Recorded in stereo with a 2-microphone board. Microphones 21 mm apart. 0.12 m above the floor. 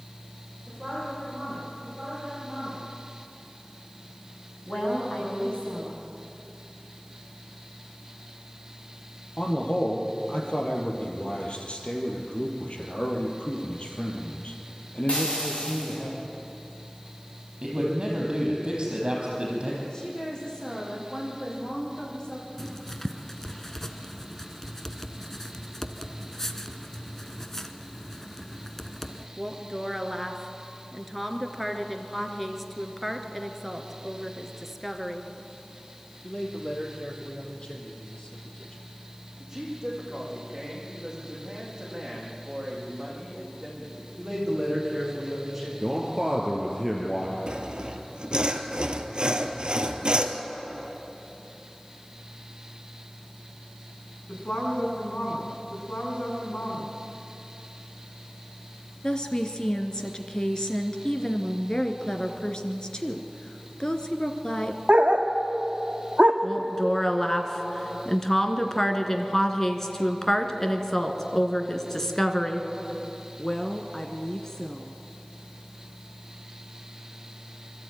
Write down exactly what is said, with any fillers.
The flowers are for Mommy. The flowers are for Mommy. Well, I believe so. On the whole, I thought I would be wise to stay with a group which had already proven its friendliness, and in which they seemed to have. It would never do to fix the doubts that detect. She bears the sorrow like one who has long felt herself. Woke Dora laughed, and Tom departed in hot haste to impart and exult over his discovery. He laid the letter carefully on the chimney piece of the kitchen. The chief difficulty came because of Japan's demand for a money indemnity. He laid the letter carefully on the chimney. Don't bother with him, Watt. The flowers are for Mama. The flowers are for Mama. Thus we see in such a case, and even among very clever persons too, those who reply, won't Dora laugh, and Tom departed in hot haste to impart and exult over his discovery. Well, I believe so.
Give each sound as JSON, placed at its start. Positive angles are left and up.
{"t": 0.7, "sound": "a woman speaking", "side_deg": -10, "distance_m": 8.5}
{"t": 4.7, "sound": "a woman speaking", "side_deg": 75, "distance_m": 8.0}
{"t": 9.4, "sound": "a man speaking", "side_deg": 55, "distance_m": 3.5}
{"t": 15.1, "sound": "frying", "side_deg": 55, "distance_m": 4.5}
{"t": 17.6, "sound": "a man speaking", "side_deg": -45, "distance_m": 4.5}
{"t": 19.8, "sound": "a woman speaking", "side_deg": 30, "distance_m": 6.0}
{"t": 22.6, "sound": "writing", "side_deg": 20, "distance_m": 1.0}
{"t": 29.4, "sound": "a woman speaking", "side_deg": 0, "distance_m": 1.8}
{"t": 36.2, "sound": "a man speaking", "side_deg": 50, "distance_m": 3.5}
{"t": 39.4, "sound": "a man speaking", "side_deg": -25, "distance_m": 7.0}
{"t": 44.2, "sound": "a man speaking", "side_deg": -5, "distance_m": 8.5}
{"t": 45.8, "sound": "a man speaking", "side_deg": -5, "distance_m": 2.5}
{"t": 47.5, "sound": "sawing", "side_deg": -50, "distance_m": 1.3}
{"t": 54.3, "sound": "a woman speaking", "side_deg": 80, "distance_m": 9.5}
{"t": 59.0, "sound": "a woman speaking", "side_deg": 40, "distance_m": 1.6}
{"t": 64.9, "sound": "a dog barking", "side_deg": -70, "distance_m": 1.7}
{"t": 66.4, "sound": "a woman speaking", "side_deg": 20, "distance_m": 1.6}
{"t": 73.4, "sound": "a woman speaking", "side_deg": 25, "distance_m": 1.2}